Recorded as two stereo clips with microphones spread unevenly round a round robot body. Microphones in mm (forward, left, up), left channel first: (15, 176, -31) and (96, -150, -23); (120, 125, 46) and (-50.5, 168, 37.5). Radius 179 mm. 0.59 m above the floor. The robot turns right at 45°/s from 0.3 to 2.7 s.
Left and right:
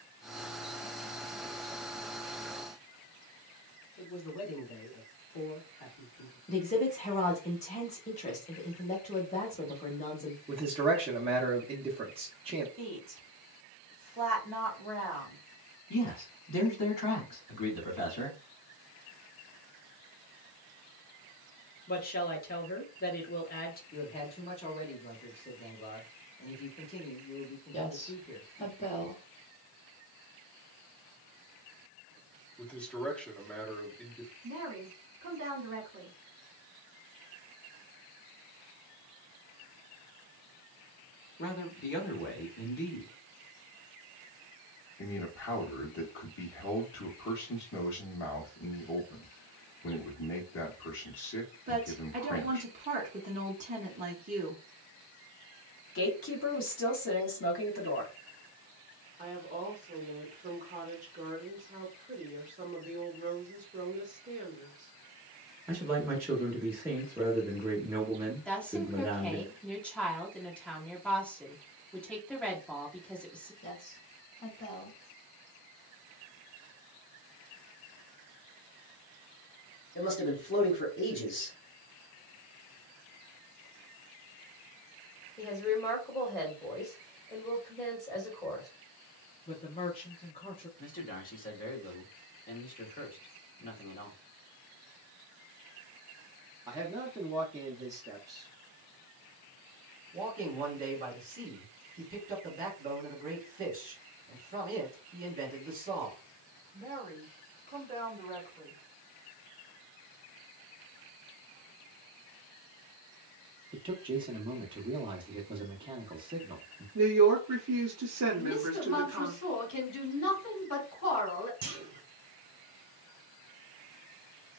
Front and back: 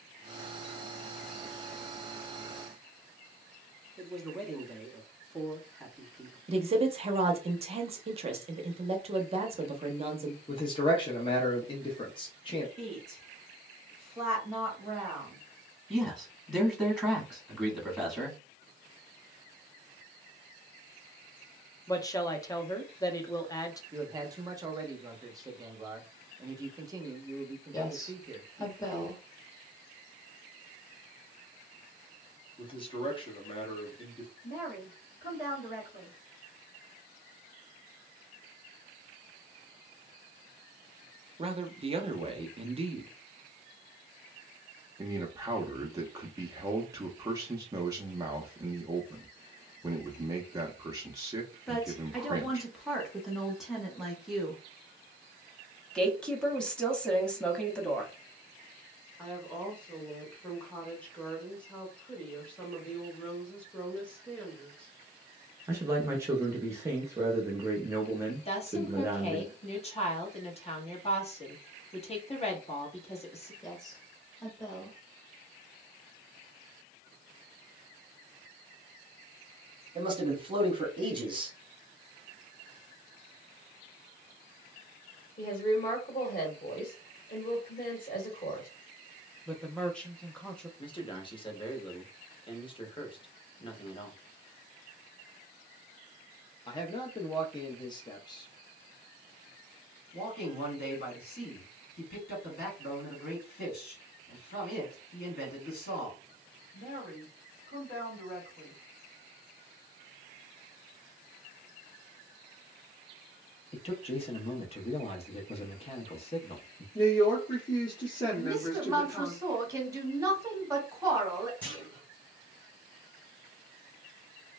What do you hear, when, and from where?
4.0 s a man speaking: 75° left, 1.2 m
6.5 s a woman speaking: 160° left, 0.6 m
10.5 s a man speaking: 25° right, 0.6 m
12.8 s a woman speaking: 105° right, 1.0 m
15.9 s a man speaking: 65° left, 1.4 m
21.9 s a woman speaking: 55° left, 0.8 m
23.9 s a man speaking: 145° left, 0.7 m
27.7 s a woman speaking: 45° left, 1.4 m
32.6 s a man speaking: 25° left, 1.1 m
34.4 s a woman speaking: 25° right, 1.3 m
41.4 s a man speaking: 140° left, 0.6 m
45.0 s a man speaking: 110° left, 0.6 m
51.7 s a woman speaking: 115° right, 0.6 m
56.0 s a woman speaking: 70° left, 1.3 m
59.2 s a woman speaking: 90° right, 0.9 m
65.7 s a man speaking: 150° right, 0.6 m
68.5 s a woman speaking: 20° left, 1.1 m
73.6 s a woman speaking: 50° left, 1.2 m
80.0 s a man speaking: 130° left, 1.4 m
85.4 s a woman speaking: 30° left, 1.4 m
89.5 s a man speaking: 70° left, 0.6 m
90.8 s a man speaking: 45° left, 1.2 m
96.7 s a man speaking: 10° right, 0.6 m
100.1 s a man speaking: 15° right, 1.8 m
106.7 s a woman speaking: 15° right, 1.7 m
113.7 s a man speaking: 10° right, 0.7 m
117.0 s a woman speaking: 70° right, 0.7 m
118.3 s a woman speaking: 105° left, 1.2 m
121.6 s a clunk: 95° right, 1.1 m